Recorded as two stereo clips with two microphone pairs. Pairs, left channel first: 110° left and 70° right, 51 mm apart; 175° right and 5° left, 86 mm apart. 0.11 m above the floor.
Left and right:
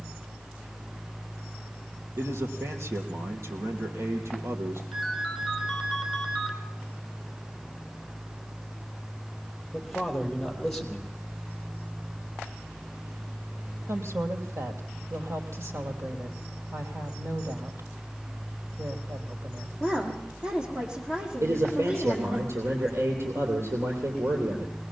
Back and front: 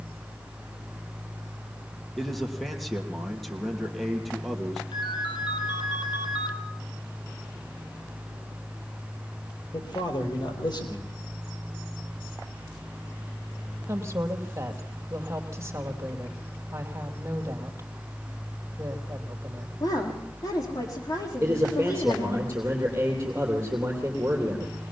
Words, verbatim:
It is a fancy of mine to render aid to others, but Father, you're not listening. Some sort of fete will help to celebrate it, I have no doubt. Here, Fed Opener. Well, that is quite surprising. It is a fancy of mine to render aid to others whom I think worthy of it.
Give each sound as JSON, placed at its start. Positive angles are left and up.
{"t": 2.2, "sound": "a man speaking", "azimuth_deg": -90, "distance_m": 3.0}
{"t": 4.9, "sound": "a ringtone", "azimuth_deg": -165, "distance_m": 2.5}
{"t": 9.7, "sound": "a man speaking", "azimuth_deg": -165, "distance_m": 3.0}
{"t": 13.9, "sound": "a woman speaking", "azimuth_deg": -55, "distance_m": 2.5}
{"t": 19.8, "sound": "a woman speaking", "azimuth_deg": -140, "distance_m": 4.5}
{"t": 21.4, "sound": "a man speaking", "azimuth_deg": -65, "distance_m": 3.0}